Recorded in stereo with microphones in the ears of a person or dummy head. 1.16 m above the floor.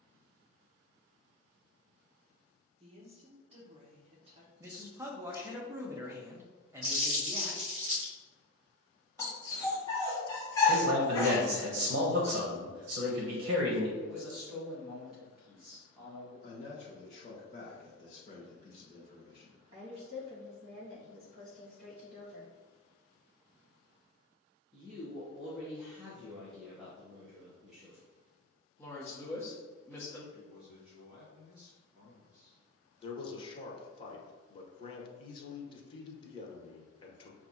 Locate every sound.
2.8 s a woman speaking: 35° right (ahead or behind), 0.8 m
4.6 s a man speaking: 20° right (ahead or behind), 0.7 m
6.8 s crumpling: 45° right (ahead or behind), 0.9 m
9.2 s a dog barking: 15° left (ahead or behind), 1.0 m
10.7 s a man speaking: 60° right (ahead or behind), 0.9 m
14.0 s a man speaking: 5° right (ahead or behind), 1.6 m
16.4 s a man speaking: 35° left (ahead or behind), 0.7 m
19.7 s a woman speaking: 35° right (ahead or behind), 1.7 m
24.7 s a woman speaking: 5° right (ahead or behind), 0.7 m
28.8 s a woman speaking: 5° left (ahead or behind), 1.3 m
30.3 s a man speaking: 10° right (ahead or behind), 1.4 m
33.0 s a man speaking: 35° left (ahead or behind), 0.8 m